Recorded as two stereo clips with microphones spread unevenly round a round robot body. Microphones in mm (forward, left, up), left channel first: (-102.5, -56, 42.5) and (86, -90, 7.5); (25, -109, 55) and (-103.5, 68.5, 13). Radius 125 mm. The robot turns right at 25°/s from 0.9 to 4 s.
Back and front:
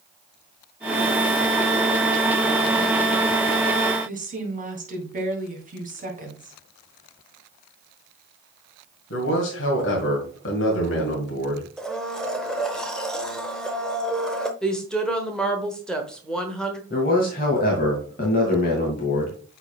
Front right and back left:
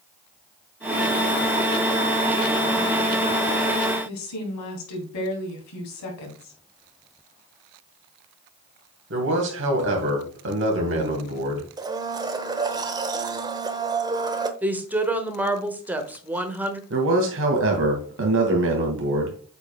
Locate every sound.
4.0 s a woman speaking: 50° right, 3 m
9.1 s a man speaking: 135° left, 2.5 m
11.8 s a blender: 70° left, 0.7 m
14.6 s a woman speaking: 70° left, 1.0 m
16.9 s a man speaking: 115° left, 2.5 m